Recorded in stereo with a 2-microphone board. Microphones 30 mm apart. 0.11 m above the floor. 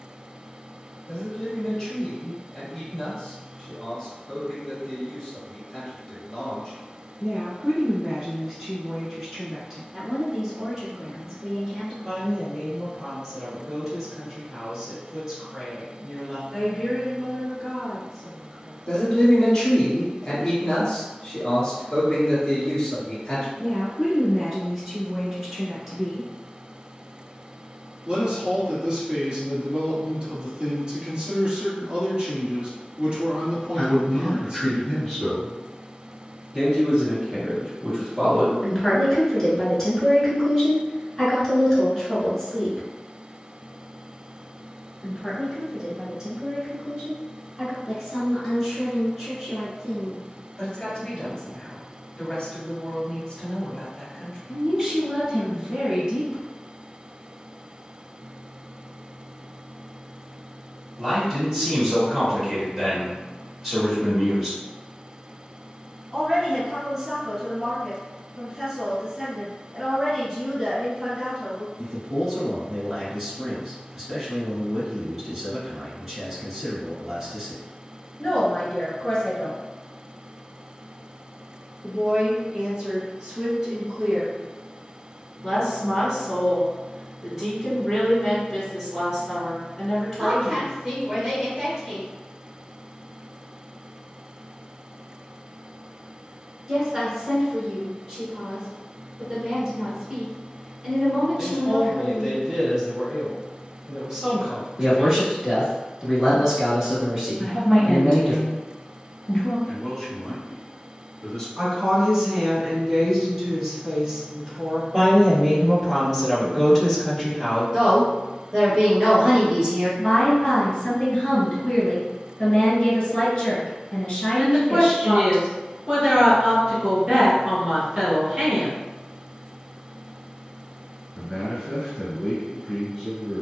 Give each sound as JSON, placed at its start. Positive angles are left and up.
{"t": 1.1, "sound": "a man speaking", "side_deg": 0, "distance_m": 2.0}
{"t": 7.2, "sound": "a woman speaking", "side_deg": 0, "distance_m": 1.3}
{"t": 9.9, "sound": "a woman speaking", "side_deg": -10, "distance_m": 1.5}
{"t": 12.0, "sound": "a woman speaking", "side_deg": -10, "distance_m": 1.6}
{"t": 16.5, "sound": "a woman speaking", "side_deg": 5, "distance_m": 1.9}
{"t": 18.9, "sound": "a man speaking", "side_deg": 25, "distance_m": 1.5}
{"t": 23.6, "sound": "a woman speaking", "side_deg": -5, "distance_m": 1.2}
{"t": 28.1, "sound": "a man speaking", "side_deg": -30, "distance_m": 1.5}
{"t": 33.8, "sound": "a man speaking", "side_deg": 10, "distance_m": 1.9}
{"t": 36.5, "sound": "a man speaking", "side_deg": -5, "distance_m": 1.8}
{"t": 38.6, "sound": "a woman speaking", "side_deg": 15, "distance_m": 1.2}
{"t": 45.0, "sound": "a woman speaking", "side_deg": -20, "distance_m": 1.1}
{"t": 47.9, "sound": "a woman speaking", "side_deg": 5, "distance_m": 1.3}
{"t": 50.5, "sound": "a woman speaking", "side_deg": 15, "distance_m": 1.8}
{"t": 54.5, "sound": "a woman speaking", "side_deg": -15, "distance_m": 1.2}
{"t": 61.0, "sound": "a man speaking", "side_deg": -15, "distance_m": 1.5}
{"t": 66.1, "sound": "a woman speaking", "side_deg": -15, "distance_m": 1.3}
{"t": 71.8, "sound": "a man speaking", "side_deg": -10, "distance_m": 1.4}
{"t": 78.2, "sound": "a woman speaking", "side_deg": 30, "distance_m": 1.4}
{"t": 81.8, "sound": "a woman speaking", "side_deg": -25, "distance_m": 1.8}
{"t": 85.4, "sound": "a woman speaking", "side_deg": -15, "distance_m": 2.0}
{"t": 90.2, "sound": "a woman speaking", "side_deg": -25, "distance_m": 1.6}
{"t": 96.7, "sound": "a woman speaking", "side_deg": -20, "distance_m": 1.2}
{"t": 101.4, "sound": "a man speaking", "side_deg": -10, "distance_m": 1.8}
{"t": 104.8, "sound": "a man speaking", "side_deg": -15, "distance_m": 1.2}
{"t": 107.4, "sound": "a woman speaking", "side_deg": 35, "distance_m": 1.2}
{"t": 109.7, "sound": "a man speaking", "side_deg": 20, "distance_m": 1.6}
{"t": 111.6, "sound": "a woman speaking", "side_deg": -15, "distance_m": 1.1}
{"t": 114.9, "sound": "a woman speaking", "side_deg": 0, "distance_m": 2.0}
{"t": 117.7, "sound": "a woman speaking", "side_deg": -20, "distance_m": 1.3}
{"t": 120.0, "sound": "a woman speaking", "side_deg": 35, "distance_m": 1.3}
{"t": 124.4, "sound": "a woman speaking", "side_deg": -35, "distance_m": 1.4}
{"t": 131.2, "sound": "a man speaking", "side_deg": 5, "distance_m": 1.1}